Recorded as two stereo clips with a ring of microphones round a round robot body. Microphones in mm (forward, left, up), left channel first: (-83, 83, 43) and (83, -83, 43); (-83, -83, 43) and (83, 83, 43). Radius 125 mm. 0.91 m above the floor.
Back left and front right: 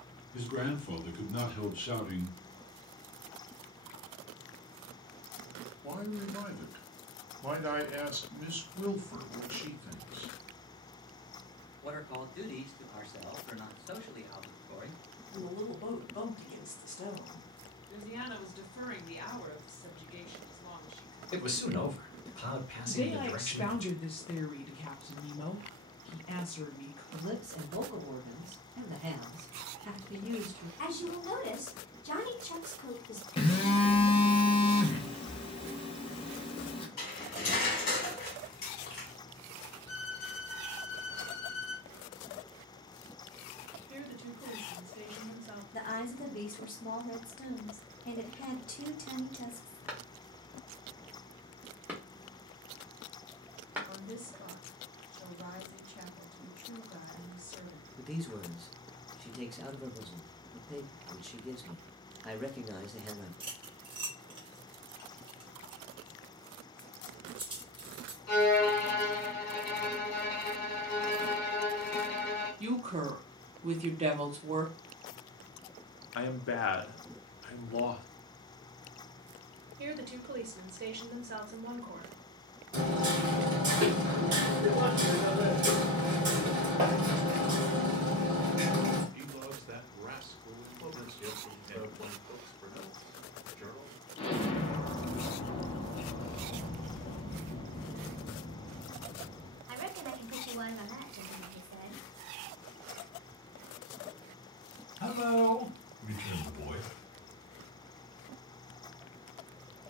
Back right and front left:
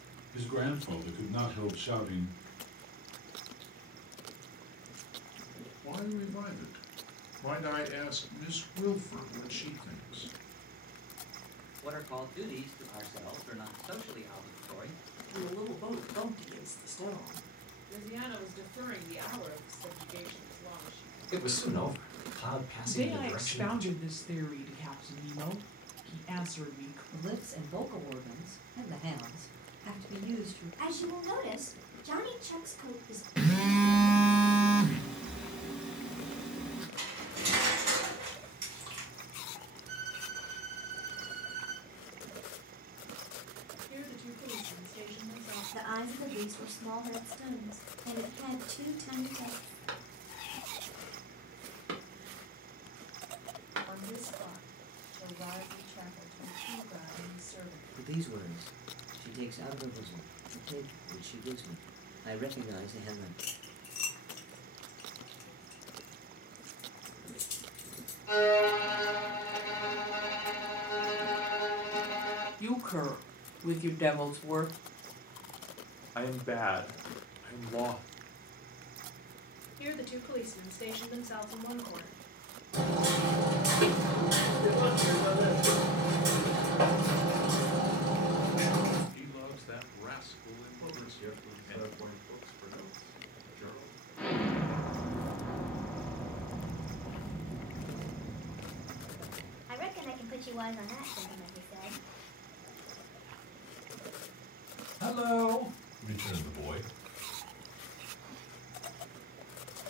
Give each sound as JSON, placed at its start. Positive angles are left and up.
{"t": 0.3, "sound": "a man speaking", "azimuth_deg": 95, "distance_m": 1.3}
{"t": 5.8, "sound": "a man speaking", "azimuth_deg": -120, "distance_m": 0.8}
{"t": 11.8, "sound": "a man speaking", "azimuth_deg": 130, "distance_m": 0.8}
{"t": 15.3, "sound": "a woman speaking", "azimuth_deg": 175, "distance_m": 1.1}
{"t": 17.9, "sound": "a woman speaking", "azimuth_deg": 75, "distance_m": 1.3}
{"t": 21.3, "sound": "a man speaking", "azimuth_deg": 170, "distance_m": 1.1}
{"t": 22.9, "sound": "a woman speaking", "azimuth_deg": 140, "distance_m": 0.5}
{"t": 27.1, "sound": "a man speaking", "azimuth_deg": 5, "distance_m": 0.6}
{"t": 30.8, "sound": "a woman speaking", "azimuth_deg": 85, "distance_m": 1.2}
{"t": 33.4, "sound": "a phone buzzing", "azimuth_deg": 130, "distance_m": 0.6}
{"t": 37.0, "sound": "cutlery clinking", "azimuth_deg": 85, "distance_m": 1.2}
{"t": 39.9, "sound": "a violin", "azimuth_deg": 110, "distance_m": 0.6}
{"t": 43.9, "sound": "a woman speaking", "azimuth_deg": 10, "distance_m": 1.3}
{"t": 45.7, "sound": "a woman speaking", "azimuth_deg": 85, "distance_m": 0.9}
{"t": 49.9, "sound": "a clap", "azimuth_deg": 35, "distance_m": 0.8}
{"t": 53.9, "sound": "a woman speaking", "azimuth_deg": 100, "distance_m": 1.2}
{"t": 58.0, "sound": "a man speaking", "azimuth_deg": 45, "distance_m": 0.5}
{"t": 63.4, "sound": "cutlery clinking", "azimuth_deg": -115, "distance_m": 0.6}
{"t": 68.3, "sound": "a violin", "azimuth_deg": 155, "distance_m": 1.2}
{"t": 72.6, "sound": "a woman speaking", "azimuth_deg": -65, "distance_m": 0.6}
{"t": 76.2, "sound": "a man speaking", "azimuth_deg": 145, "distance_m": 0.5}
{"t": 79.8, "sound": "a woman speaking", "azimuth_deg": -90, "distance_m": 0.8}
{"t": 82.7, "sound": "hammering", "azimuth_deg": 10, "distance_m": 1.0}
{"t": 89.1, "sound": "a man speaking", "azimuth_deg": -95, "distance_m": 0.6}
{"t": 90.8, "sound": "a man speaking", "azimuth_deg": 50, "distance_m": 1.0}
{"t": 94.2, "sound": "an explosion", "azimuth_deg": 150, "distance_m": 0.6}
{"t": 99.7, "sound": "a woman speaking", "azimuth_deg": -40, "distance_m": 0.8}
{"t": 105.0, "sound": "a man speaking", "azimuth_deg": 175, "distance_m": 1.2}